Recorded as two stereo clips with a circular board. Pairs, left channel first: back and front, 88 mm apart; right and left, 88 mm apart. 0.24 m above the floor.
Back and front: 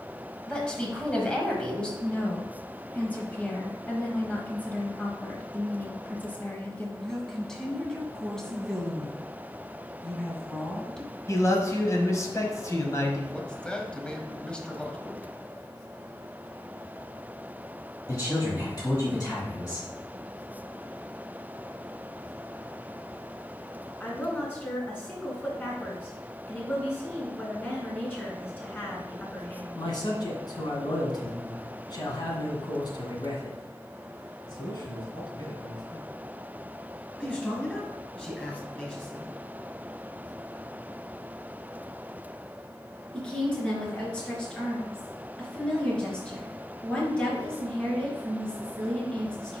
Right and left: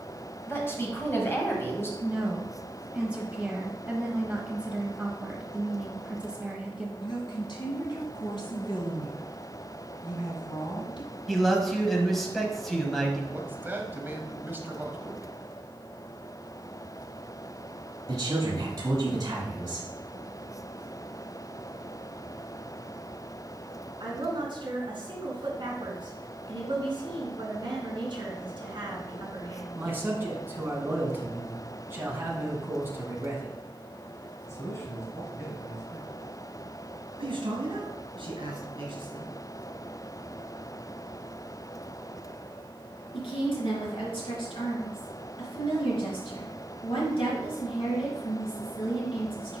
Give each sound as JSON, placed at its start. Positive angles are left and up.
{"t": 0.5, "sound": "a woman speaking", "azimuth_deg": -110, "distance_m": 1.5}
{"t": 2.0, "sound": "a woman speaking", "azimuth_deg": 145, "distance_m": 1.0}
{"t": 7.0, "sound": "a woman speaking", "azimuth_deg": -95, "distance_m": 1.8}
{"t": 11.3, "sound": "a man speaking", "azimuth_deg": 180, "distance_m": 1.3}
{"t": 13.3, "sound": "a man speaking", "azimuth_deg": 115, "distance_m": 1.0}
{"t": 18.1, "sound": "a woman speaking", "azimuth_deg": 135, "distance_m": 2.5}
{"t": 24.0, "sound": "a woman speaking", "azimuth_deg": 115, "distance_m": 3.0}
{"t": 29.8, "sound": "a man speaking", "azimuth_deg": 155, "distance_m": 1.9}
{"t": 34.5, "sound": "a man speaking", "azimuth_deg": -145, "distance_m": 3.0}
{"t": 37.2, "sound": "a man speaking", "azimuth_deg": 105, "distance_m": 3.0}
{"t": 43.1, "sound": "a woman speaking", "azimuth_deg": -100, "distance_m": 3.5}